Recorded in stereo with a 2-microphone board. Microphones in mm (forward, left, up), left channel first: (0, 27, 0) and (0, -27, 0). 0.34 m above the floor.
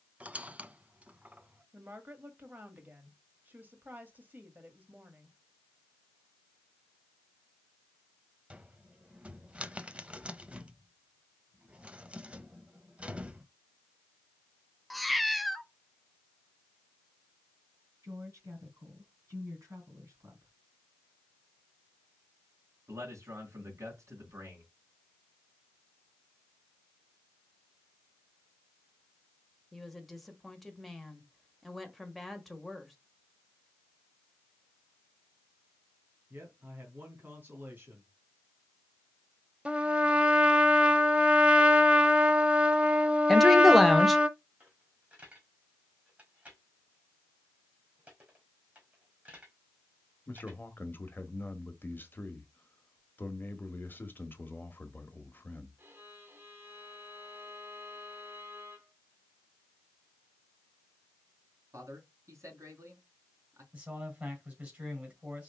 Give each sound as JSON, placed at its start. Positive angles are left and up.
{"t": 0.2, "sound": "a squeak", "side_deg": -25, "distance_m": 0.6}
{"t": 1.7, "sound": "a woman speaking", "side_deg": -35, "distance_m": 1.8}
{"t": 8.5, "sound": "a cupboard door", "side_deg": -20, "distance_m": 0.6}
{"t": 14.9, "sound": "a cat meowing", "side_deg": 0, "distance_m": 0.5}
{"t": 18.0, "sound": "a woman speaking", "side_deg": -70, "distance_m": 4.0}
{"t": 22.9, "sound": "a man speaking", "side_deg": -55, "distance_m": 3.0}
{"t": 29.7, "sound": "a woman speaking", "side_deg": 0, "distance_m": 1.4}
{"t": 36.3, "sound": "a man speaking", "side_deg": -35, "distance_m": 2.5}
{"t": 39.6, "sound": "a trumpet", "side_deg": -20, "distance_m": 0.6}
{"t": 43.3, "sound": "a woman speaking", "side_deg": 0, "distance_m": 0.9}
{"t": 44.6, "sound": "a dropped coin", "side_deg": -25, "distance_m": 3.0}
{"t": 50.3, "sound": "a man speaking", "side_deg": 40, "distance_m": 1.2}
{"t": 55.8, "sound": "a violin", "side_deg": -45, "distance_m": 1.8}
{"t": 61.7, "sound": "a man speaking", "side_deg": -65, "distance_m": 2.5}
{"t": 63.7, "sound": "a man speaking", "side_deg": -25, "distance_m": 3.0}